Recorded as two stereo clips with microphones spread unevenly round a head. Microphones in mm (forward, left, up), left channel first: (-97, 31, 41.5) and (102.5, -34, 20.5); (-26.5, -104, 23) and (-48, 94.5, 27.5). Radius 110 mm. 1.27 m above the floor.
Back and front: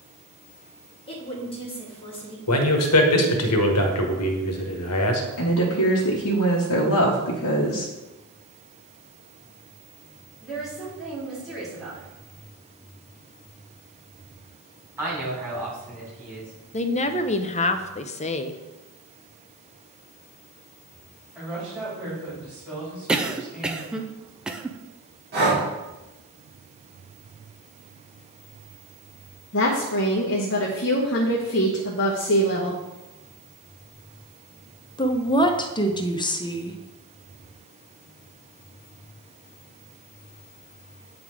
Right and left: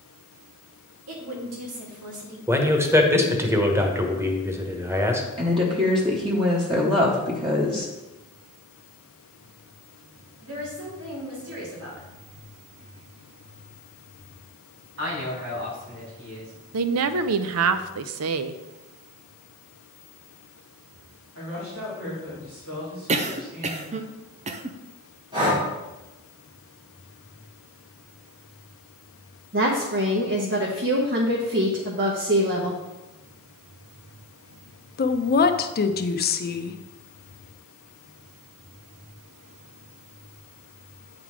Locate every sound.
1.1 s a woman speaking: 95° left, 2 m
2.5 s a man speaking: 175° left, 1.2 m
5.4 s a woman speaking: 160° left, 1.1 m
10.4 s a woman speaking: 70° left, 2.5 m
15.0 s a man speaking: 60° left, 4 m
16.7 s a woman speaking: 100° left, 0.5 m
21.4 s a woman speaking: 65° left, 3 m
23.1 s a cough: 60° left, 0.5 m
25.3 s breathing: 25° left, 3 m
29.5 s a woman speaking: 130° left, 1.0 m
35.0 s a woman speaking: 130° right, 0.7 m